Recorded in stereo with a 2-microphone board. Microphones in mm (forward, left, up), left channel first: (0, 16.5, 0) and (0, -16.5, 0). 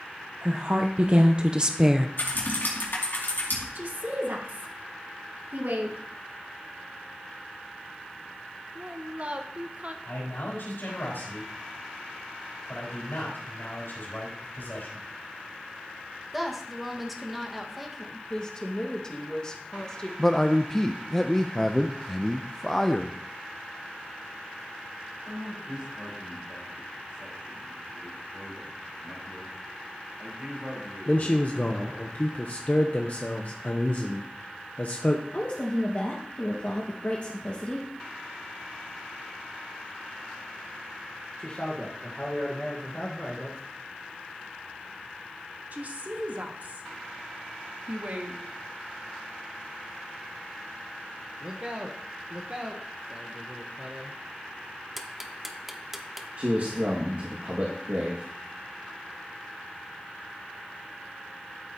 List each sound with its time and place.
0.4 s a woman speaking: 40° right (ahead or behind), 0.9 m; by 2.1 s 10° right (ahead or behind), 0.6 m
2.2 s typing on a keyboard: 75° left (ahead or behind), 2.5 m
3.8 s a woman speaking: 65° right (ahead or behind), 1.6 m
8.8 s a woman speaking: 40° right (ahead or behind), 1.0 m
10.1 s a man speaking: 90° left, 4.5 m
16.3 s a woman speaking: 5° right (ahead or behind), 1.5 m
18.3 s a woman speaking: 25° left (ahead or behind), 1.7 m
20.2 s a man speaking: 10° left (ahead or behind), 0.5 m
25.2 s a man speaking: 40° right (ahead or behind), 4 m
31.1 s a man speaking: 45° left (ahead or behind), 0.8 m
35.3 s a woman speaking: 40° left (ahead or behind), 1.5 m
41.4 s a man speaking: 25° left (ahead or behind), 1.3 m
45.7 s a woman speaking: 55° right (ahead or behind), 1.3 m
51.4 s a man speaking: 40° right (ahead or behind), 1.0 m
55.0 s ticking: 5° right (ahead or behind), 0.9 m
56.4 s a man speaking: 55° right (ahead or behind), 1.9 m